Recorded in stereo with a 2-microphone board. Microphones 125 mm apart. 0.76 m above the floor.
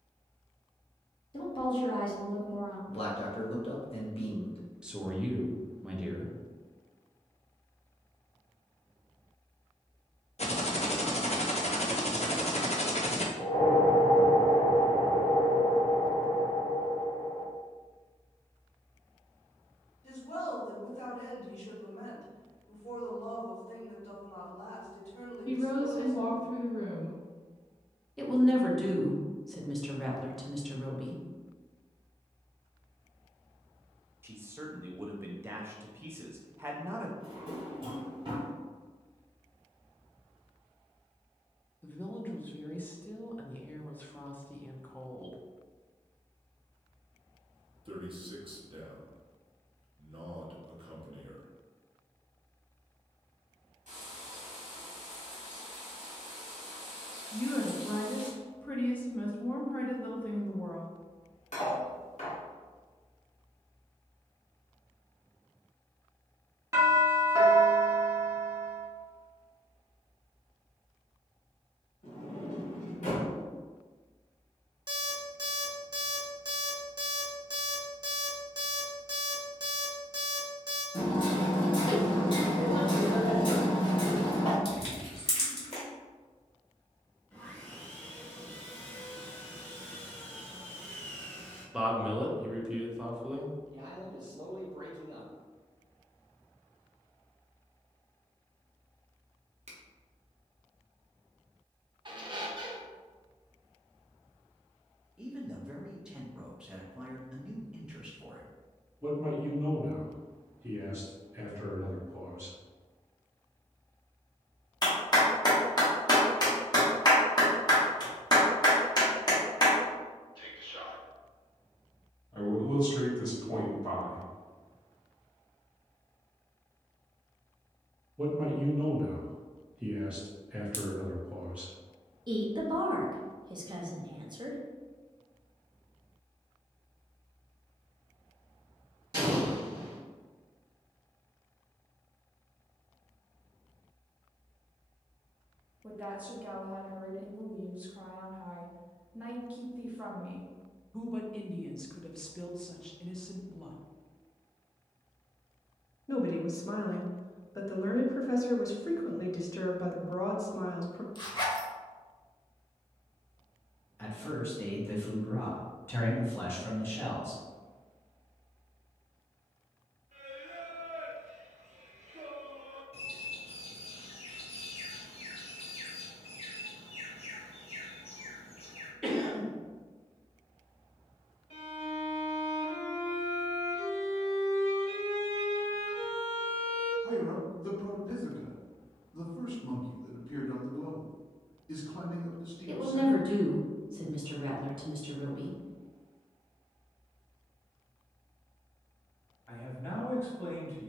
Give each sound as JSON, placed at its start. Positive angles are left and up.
{"t": 1.3, "sound": "a woman speaking", "side_deg": 40, "distance_m": 1.1}
{"t": 2.9, "sound": "a man speaking", "side_deg": 50, "distance_m": 1.0}
{"t": 4.8, "sound": "a man speaking", "side_deg": -5, "distance_m": 0.7}
{"t": 10.4, "sound": "typing on a keyboard", "side_deg": 60, "distance_m": 0.6}
{"t": 13.4, "sound": "a whoosh", "side_deg": 45, "distance_m": 1.8}
{"t": 20.0, "sound": "a woman speaking", "side_deg": 60, "distance_m": 1.4}
{"t": 25.4, "sound": "a woman speaking", "side_deg": 40, "distance_m": 1.8}
{"t": 28.2, "sound": "a woman speaking", "side_deg": 0, "distance_m": 0.8}
{"t": 34.2, "sound": "a man speaking", "side_deg": -20, "distance_m": 0.6}
{"t": 37.2, "sound": "a drawer", "side_deg": -45, "distance_m": 1.4}
{"t": 41.8, "sound": "a woman speaking", "side_deg": 15, "distance_m": 0.5}
{"t": 47.9, "sound": "a man speaking", "side_deg": -45, "distance_m": 0.7}
{"t": 53.9, "sound": "frying", "side_deg": -75, "distance_m": 1.1}
{"t": 57.3, "sound": "a woman speaking", "side_deg": 10, "distance_m": 0.6}
{"t": 61.5, "sound": "cutlery clinking", "side_deg": 70, "distance_m": 1.2}
{"t": 66.7, "sound": "a doorbell", "side_deg": -25, "distance_m": 1.2}
{"t": 72.0, "sound": "a sliding door", "side_deg": 80, "distance_m": 1.5}
{"t": 74.9, "sound": "an alarm clock", "side_deg": -35, "distance_m": 1.0}
{"t": 80.9, "sound": "hammering", "side_deg": 40, "distance_m": 1.1}
{"t": 84.7, "sound": "crushing", "side_deg": 50, "distance_m": 1.3}
{"t": 87.3, "sound": "sawing", "side_deg": 15, "distance_m": 1.3}
{"t": 91.7, "sound": "a man speaking", "side_deg": -5, "distance_m": 0.6}
{"t": 93.7, "sound": "a man speaking", "side_deg": -35, "distance_m": 1.4}
{"t": 99.7, "sound": "a finger snap", "side_deg": -65, "distance_m": 0.7}
{"t": 102.0, "sound": "a squeak", "side_deg": -40, "distance_m": 0.5}
{"t": 105.2, "sound": "a man speaking", "side_deg": -5, "distance_m": 0.9}
{"t": 109.0, "sound": "a man speaking", "side_deg": -25, "distance_m": 1.6}
{"t": 114.8, "sound": "a clap", "side_deg": 35, "distance_m": 1.0}
{"t": 120.3, "sound": "a man speaking", "side_deg": 40, "distance_m": 1.5}
{"t": 122.3, "sound": "a man speaking", "side_deg": 35, "distance_m": 1.9}
{"t": 128.2, "sound": "a man speaking", "side_deg": -10, "distance_m": 0.7}
{"t": 130.7, "sound": "a pop", "side_deg": 15, "distance_m": 0.5}
{"t": 132.3, "sound": "a woman speaking", "side_deg": -35, "distance_m": 0.7}
{"t": 139.1, "sound": "an explosion", "side_deg": -35, "distance_m": 1.5}
{"t": 145.8, "sound": "a woman speaking", "side_deg": -10, "distance_m": 0.9}
{"t": 150.9, "sound": "a woman speaking", "side_deg": 5, "distance_m": 0.6}
{"t": 156.1, "sound": "a woman speaking", "side_deg": 25, "distance_m": 0.5}
{"t": 161.2, "sound": "a zipper", "side_deg": 40, "distance_m": 0.7}
{"t": 164.0, "sound": "a man speaking", "side_deg": 20, "distance_m": 1.1}
{"t": 170.1, "sound": "singing", "side_deg": -70, "distance_m": 0.5}
{"t": 172.9, "sound": "a bird", "side_deg": 55, "distance_m": 0.6}
{"t": 179.0, "sound": "a cough", "side_deg": 0, "distance_m": 1.2}
{"t": 181.5, "sound": "a violin", "side_deg": 55, "distance_m": 1.6}
{"t": 187.0, "sound": "a man speaking", "side_deg": 35, "distance_m": 1.7}
{"t": 192.7, "sound": "a woman speaking", "side_deg": -40, "distance_m": 1.3}
{"t": 199.5, "sound": "a man speaking", "side_deg": 20, "distance_m": 1.4}